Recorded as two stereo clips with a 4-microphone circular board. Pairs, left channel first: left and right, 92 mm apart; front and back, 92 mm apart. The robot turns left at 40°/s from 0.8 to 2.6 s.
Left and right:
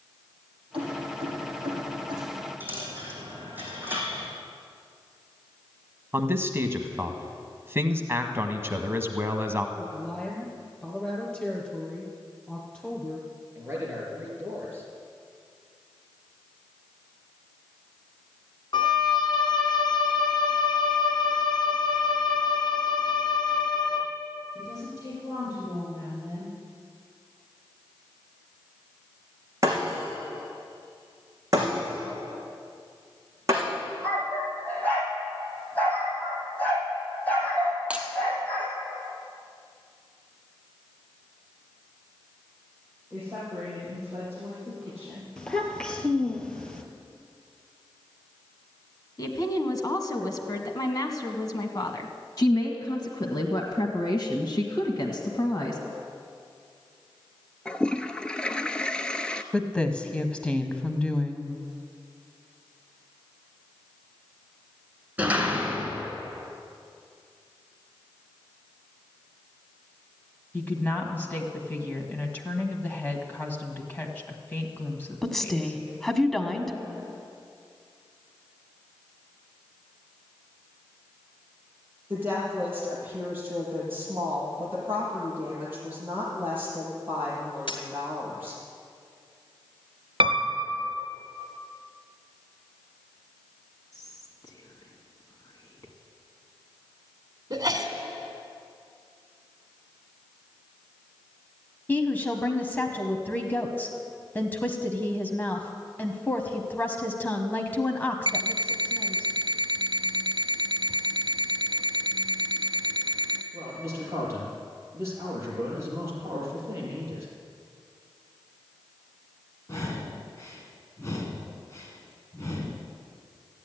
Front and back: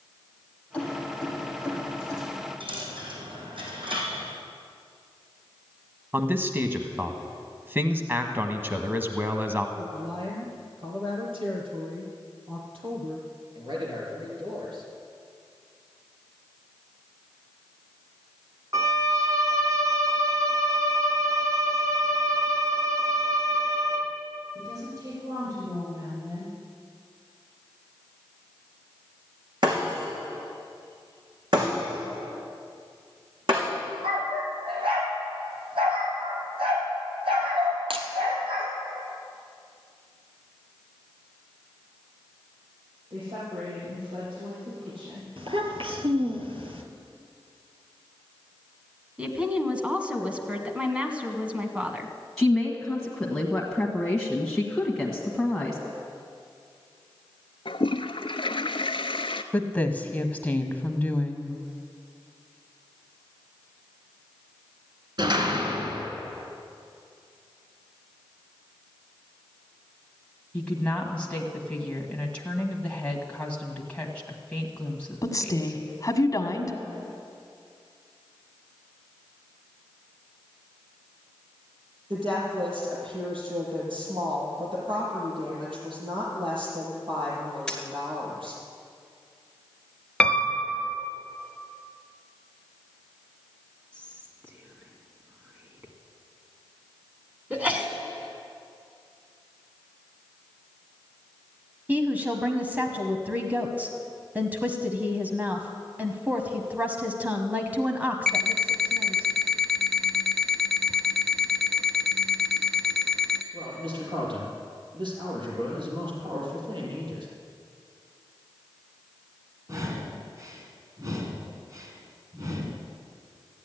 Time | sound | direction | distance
0.7 | keys jangling | 75° right | 6 m
2.6 | a dropped coin | 160° right | 3.5 m
6.1 | a man speaking | 130° right | 1.1 m
9.8 | a woman speaking | 165° left | 5 m
13.6 | a man speaking | 150° right | 4.5 m
18.7 | a violin | 125° left | 1.5 m
24.6 | a woman speaking | 135° left | 5.5 m
29.6 | breaking glass | 145° right | 6 m
34.0 | a dog barking | 165° left | 4 m
37.9 | breaking glass | 165° right | 1.6 m
43.1 | a woman speaking | 175° right | 6.5 m
45.4 | a child speaking | 170° left | 2.5 m
49.2 | a woman speaking | 110° left | 1.6 m
52.4 | a woman speaking | 80° left | 1.4 m
57.6 | a toilet flushing | 10° left | 0.7 m
59.5 | a woman speaking | 35° left | 1.2 m
65.2 | a door slam | 160° right | 2 m
70.5 | a woman speaking | 55° left | 1.4 m
75.2 | a woman speaking | 5° left | 1.3 m
82.1 | a woman speaking | 155° right | 6.5 m
87.7 | a dropped coin | 80° left | 1.8 m
90.2 | a piano | 80° right | 1.4 m
93.9 | whispering | 120° left | 2.5 m
97.5 | a sneeze | 110° right | 2.5 m
101.9 | a woman speaking | 135° left | 1.1 m
108.3 | an alarm clock | 85° right | 0.8 m
113.5 | a man speaking | 150° right | 5.5 m
119.7 | breathing | 140° left | 2 m